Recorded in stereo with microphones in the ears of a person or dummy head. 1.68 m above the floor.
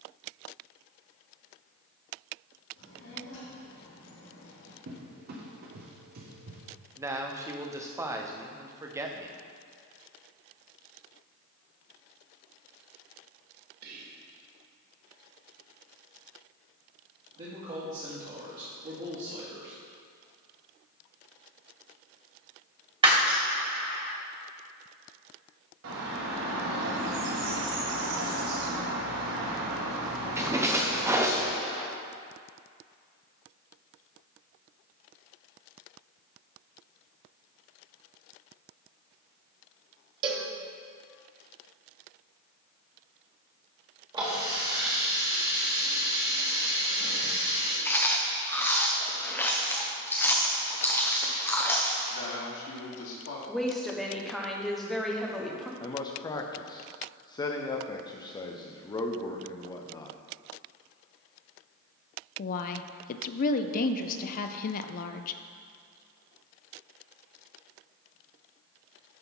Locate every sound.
2.8 s a child speaking: 70° left (ahead or behind), 3 m; by 4.8 s 80° left, 2.5 m
4.9 s a cupboard door: 55° right (ahead or behind), 1.3 m
7.0 s a man speaking: 15° right (ahead or behind), 0.8 m
13.8 s whispering: 55° right (ahead or behind), 2 m
17.4 s a man speaking: 40° right (ahead or behind), 2.5 m
23.0 s breaking glass: 30° right (ahead or behind), 2.5 m
25.8 s a bird: 60° right (ahead or behind), 2.0 m
30.4 s a splash: 10° right (ahead or behind), 0.7 m
40.2 s a cowbell: 30° right (ahead or behind), 1.0 m
44.1 s a running tap: 30° right (ahead or behind), 2 m
47.9 s chewing: 10° left (ahead or behind), 1.0 m
52.1 s a man speaking: 75° left (ahead or behind), 2.5 m
53.5 s a woman speaking: centre (ahead or behind), 1.2 m
55.8 s a man speaking: 20° left (ahead or behind), 0.8 m
62.4 s a woman speaking: 45° left (ahead or behind), 0.5 m